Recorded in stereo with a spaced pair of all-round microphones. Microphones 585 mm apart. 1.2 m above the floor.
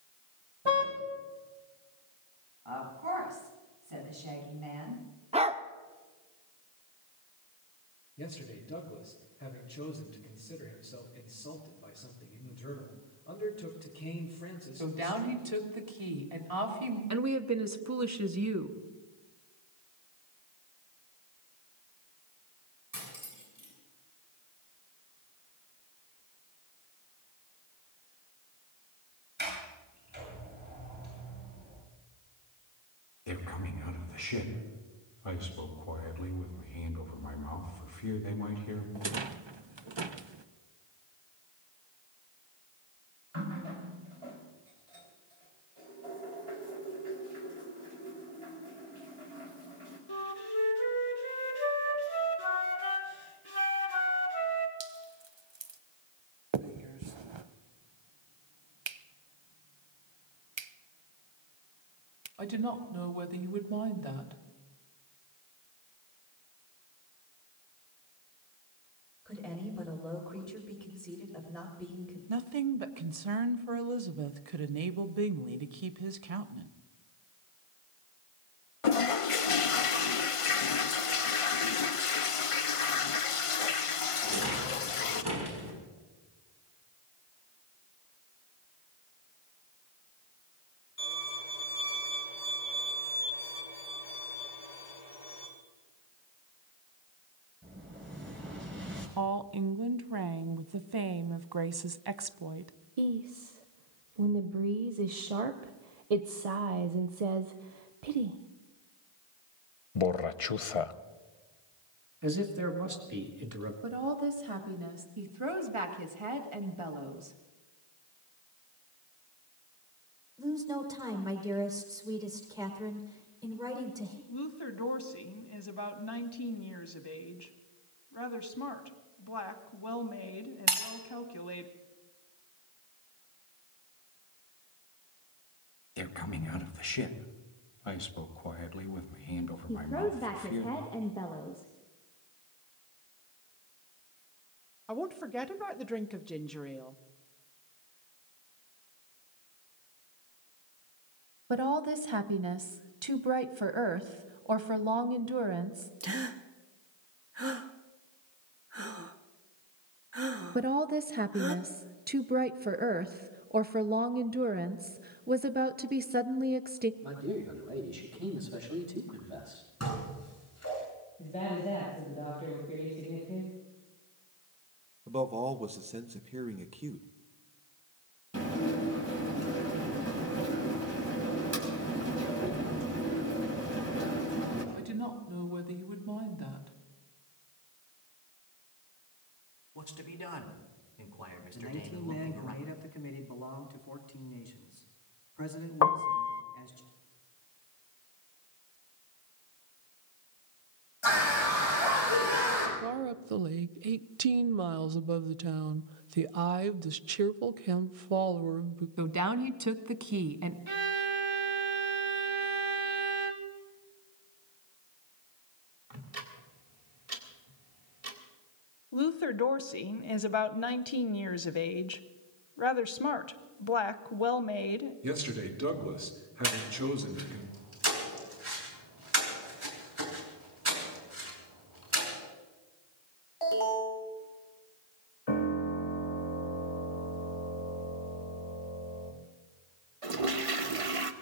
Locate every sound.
0.7 s a car horn: 50° right (ahead or behind), 5 m
2.6 s a woman speaking: 55° right (ahead or behind), 10 m
5.3 s a dog barking: 10° right (ahead or behind), 0.9 m
8.2 s a man speaking: 20° left (ahead or behind), 3.5 m
14.8 s a woman speaking: 85° right, 3 m
17.1 s a woman speaking: 30° right (ahead or behind), 1.2 m
22.9 s cutlery clinking: 35° right (ahead or behind), 7.5 m
29.4 s a sliding door: 15° right (ahead or behind), 9 m
33.3 s a man speaking: 65° left (ahead or behind), 2.5 m
39.0 s a rattle: 50° right (ahead or behind), 0.9 m
43.3 s a running tap: 60° right (ahead or behind), 4 m
50.1 s a flute: 40° left (ahead or behind), 3 m
54.8 s dripping: 45° right (ahead or behind), 1.1 m
56.5 s a finger snap: 50° right (ahead or behind), 0.7 m
62.4 s a woman speaking: 75° right (ahead or behind), 2 m
69.2 s a woman speaking: 5° right (ahead or behind), 5.5 m
72.3 s a woman speaking: 80° right, 0.8 m
78.8 s a toilet flushing: 65° left (ahead or behind), 0.7 m
84.2 s a rattle: 45° right (ahead or behind), 6 m
91.0 s a violin: 75° left (ahead or behind), 4.5 m
97.6 s an explosion: 20° right (ahead or behind), 5.5 m
99.2 s a woman speaking: 40° right (ahead or behind), 0.7 m
103.0 s a woman speaking: 85° right, 0.8 m
110.0 s a man speaking: 65° left (ahead or behind), 0.7 m
112.2 s a man speaking: 30° right (ahead or behind), 1.9 m
113.8 s a woman speaking: 60° right (ahead or behind), 2 m
115.2 s a woman speaking: 55° right (ahead or behind), 1.9 m
120.4 s a woman speaking: 5° right (ahead or behind), 4.5 m
124.3 s a woman speaking: 40° left (ahead or behind), 1.8 m
130.7 s breaking glass: 60° right (ahead or behind), 3 m
136.0 s a man speaking: 60° left (ahead or behind), 1.2 m
139.7 s a woman speaking: 10° left (ahead or behind), 1.4 m
144.9 s a woman speaking: centre (ahead or behind), 1.0 m
151.5 s a woman speaking: 50° right (ahead or behind), 1.0 m
156.0 s a gasp: 25° right (ahead or behind), 1.0 m
160.6 s a woman speaking: 15° right (ahead or behind), 0.8 m
167.0 s a man speaking: 60° right (ahead or behind), 7.5 m
169.8 s dishes clattering: 25° left (ahead or behind), 9.5 m
171.2 s a man speaking: 10° left (ahead or behind), 7.5 m
175.1 s a man speaking: 10° right (ahead or behind), 0.8 m
178.3 s dishes clattering: 25° right (ahead or behind), 5 m
184.7 s a woman speaking: 40° right (ahead or behind), 2.5 m
189.8 s a man speaking: 45° left (ahead or behind), 3 m
191.5 s a man speaking: 35° left (ahead or behind), 2.5 m
195.8 s a piano: 85° left, 1.0 m
201.0 s a scream: 45° left (ahead or behind), 8 m
202.8 s a woman speaking: 70° right (ahead or behind), 0.6 m
209.0 s a woman speaking: 30° right (ahead or behind), 0.8 m
210.7 s a violin: 50° right (ahead or behind), 1.5 m
215.9 s ticking: 75° right (ahead or behind), 2.5 m
218.9 s a woman speaking: 50° left (ahead or behind), 0.8 m
225.0 s a man speaking: 30° right (ahead or behind), 2.5 m
226.4 s breathing: 55° right (ahead or behind), 5 m
233.4 s an alarm: 60° left (ahead or behind), 5 m
235.3 s a piano: 85° left, 3 m
240.0 s a toilet flushing: 65° right (ahead or behind), 1.1 m